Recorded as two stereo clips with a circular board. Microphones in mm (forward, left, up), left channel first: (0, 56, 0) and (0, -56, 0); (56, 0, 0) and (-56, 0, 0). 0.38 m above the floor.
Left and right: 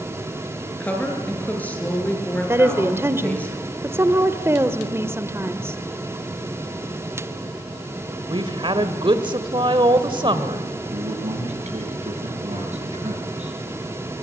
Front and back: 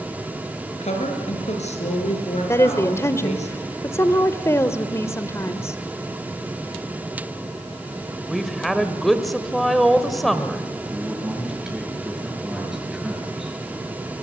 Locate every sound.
0.8 s a woman speaking: 15° left, 6 m
2.5 s a woman speaking: 40° right, 1.2 m
8.3 s a woman speaking: 85° right, 1.6 m
10.9 s a man speaking: 95° right, 7.5 m